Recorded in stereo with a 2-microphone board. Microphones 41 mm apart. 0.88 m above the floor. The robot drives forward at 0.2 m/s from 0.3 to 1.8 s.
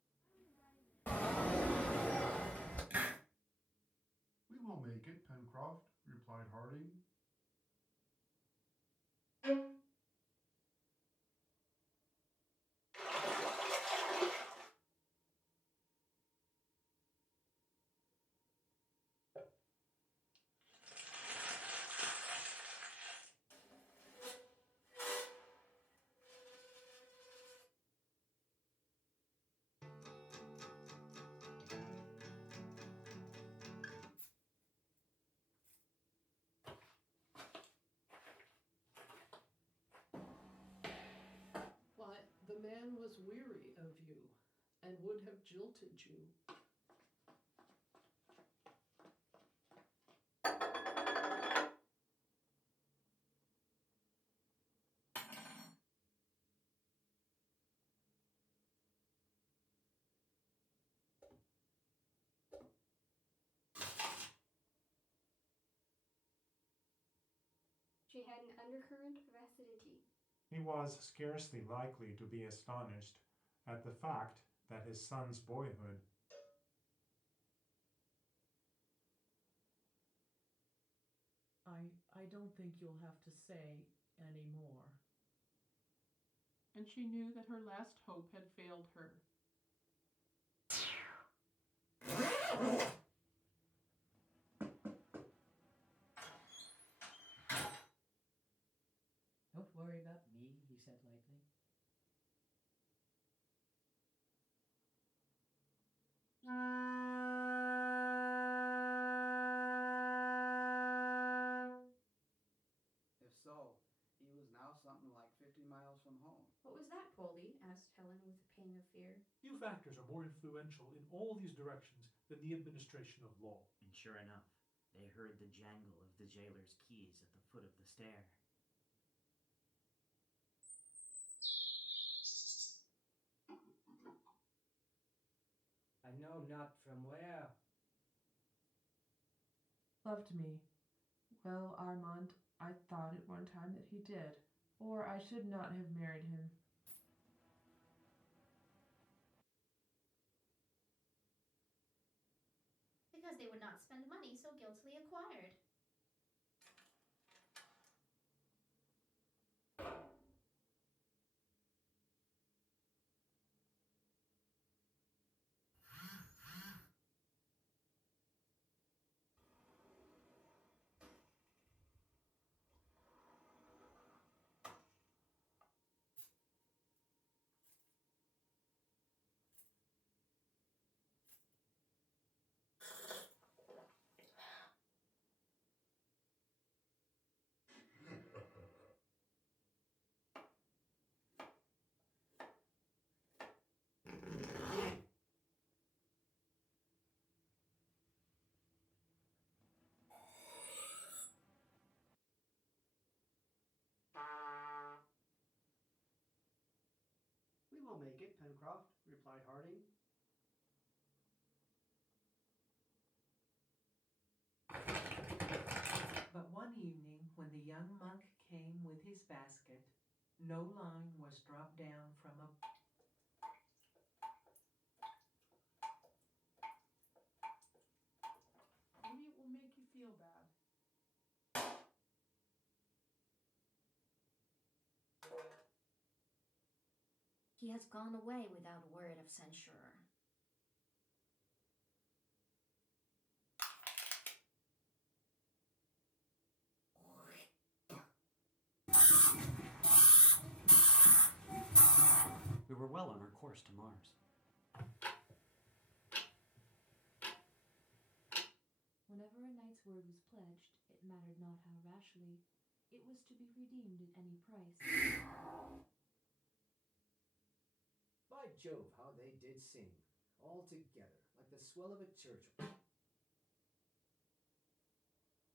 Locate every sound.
1.1 s a sliding door: 50° left (ahead or behind), 0.9 m; by 2.8 s 45° left (ahead or behind), 1.0 m
2.9 s a hiss: 40° right (ahead or behind), 0.8 m
4.5 s a man speaking: centre (ahead or behind), 1.8 m
9.4 s a violin: 80° left, 1.4 m
12.9 s a splash: 15° left (ahead or behind), 1.0 m
19.4 s crumpling: 30° right (ahead or behind), 0.8 m
23.5 s a squeak: 70° left (ahead or behind), 2.0 m
29.8 s a guitar: 15° left (ahead or behind), 0.5 m
34.2 s keys jangling: 55° left (ahead or behind), 1.9 m
36.6 s footsteps: centre (ahead or behind), 1.7 m; by 40.0 s 60° left (ahead or behind), 1.6 m
40.1 s footsteps: 25° left (ahead or behind), 1.3 m; by 41.7 s 15° right (ahead or behind), 1.2 m
42.0 s a woman speaking: centre (ahead or behind), 1.1 m
46.5 s running footsteps: 10° right (ahead or behind), 1.9 m; by 50.2 s 25° left (ahead or behind), 1.1 m
50.4 s dishes clattering: 35° left (ahead or behind), 0.7 m
55.1 s cutlery clinking: 50° left (ahead or behind), 0.8 m
61.2 s a whoosh: 35° right (ahead or behind), 0.9 m
63.8 s chewing: 35° right (ahead or behind), 0.9 m
68.1 s a woman speaking: 45° left (ahead or behind), 1.3 m
70.5 s a man speaking: 20° left (ahead or behind), 0.8 m
76.3 s a cowbell: 60° left (ahead or behind), 1.7 m
81.7 s a woman speaking: 30° right (ahead or behind), 0.6 m
86.7 s a woman speaking: 30° left (ahead or behind), 0.7 m
90.7 s a whoosh: 45° right (ahead or behind), 1.2 m
92.0 s a zipper: 70° left (ahead or behind), 0.8 m
94.6 s knocking: 55° right (ahead or behind), 1.2 m
96.2 s a door slam: 75° left (ahead or behind), 2 m
99.5 s a man speaking: 30° right (ahead or behind), 0.8 m
106.4 s a flute: 80° left, 0.8 m
113.2 s a man speaking: 35° left (ahead or behind), 1.1 m
116.6 s a woman speaking: 60° left (ahead or behind), 1.3 m
119.4 s a man speaking: 35° left (ahead or behind), 0.9 m
123.8 s a man speaking: 25° left (ahead or behind), 0.8 m
130.6 s a bird: 65° right (ahead or behind), 0.6 m
133.5 s a rattle: 65° left (ahead or behind), 1.9 m
136.0 s a man speaking: 50° left (ahead or behind), 1.8 m
140.1 s a woman speaking: 20° right (ahead or behind), 0.7 m
146.9 s a dropped coin: 60° left (ahead or behind), 1.0 m
153.1 s a woman speaking: centre (ahead or behind), 1.6 m
156.6 s keys jangling: 15° left (ahead or behind), 0.8 m
159.8 s knocking: 40° left (ahead or behind), 0.7 m
165.7 s a phone buzzing: 70° left (ahead or behind), 2 m
169.4 s a sliding door: 25° right (ahead or behind), 1.0 m
176.2 s keys jangling: 60° left (ahead or behind), 1.5 m
182.8 s a gasp: 30° left (ahead or behind), 1.1 m
187.7 s laughter: 75° left (ahead or behind), 1.9 m
190.3 s chopping: 15° left (ahead or behind), 0.9 m
194.1 s a zipper: 40° left (ahead or behind), 0.7 m
200.1 s cutlery clinking: 80° left, 2 m
204.1 s a trumpet: 70° left (ahead or behind), 0.5 m
207.7 s a man speaking: 20° left (ahead or behind), 1.0 m
214.7 s crumpling: 55° right (ahead or behind), 1.2 m
216.3 s a woman speaking: 45° left (ahead or behind), 1.1 m
222.6 s dripping: 75° left (ahead or behind), 1.7 m
229.0 s a woman speaking: 65° left (ahead or behind), 1.4 m
231.6 s a clap: 40° left (ahead or behind), 0.8 m
235.2 s dishes clattering: 5° left (ahead or behind), 0.7 m
237.6 s a woman speaking: 45° left (ahead or behind), 0.7 m
243.6 s crushing: 60° left (ahead or behind), 0.6 m
246.9 s throat clearing: 25° left (ahead or behind), 1.4 m
248.9 s a scream: 25° left (ahead or behind), 0.7 m
252.7 s a man speaking: 15° left (ahead or behind), 0.6 m
254.7 s ticking: 55° left (ahead or behind), 0.7 m
259.1 s a woman speaking: 20° right (ahead or behind), 0.8 m
264.8 s a hiss: 50° left (ahead or behind), 1.3 m
268.3 s a man speaking: 45° right (ahead or behind), 1.2 m
272.6 s a snare drum: 75° left (ahead or behind), 1.5 m